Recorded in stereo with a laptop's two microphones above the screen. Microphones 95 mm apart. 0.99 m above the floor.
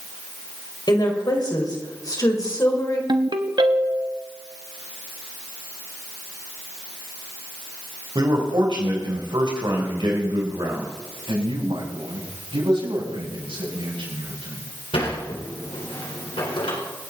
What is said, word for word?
In their places stood silvery We were fortunate in the first run in getting good ground. And you, my boy, give us your opinion, said the engineer to me.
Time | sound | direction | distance
0.9 | a woman speaking | 50° left (ahead or behind) | 4.5 m
3.1 | a ringtone | 55° right (ahead or behind) | 1.0 m
8.2 | a man speaking | 60° right (ahead or behind) | 3.5 m
11.3 | a man speaking | 85° right | 7 m
14.9 | a sliding door | 80° left | 4 m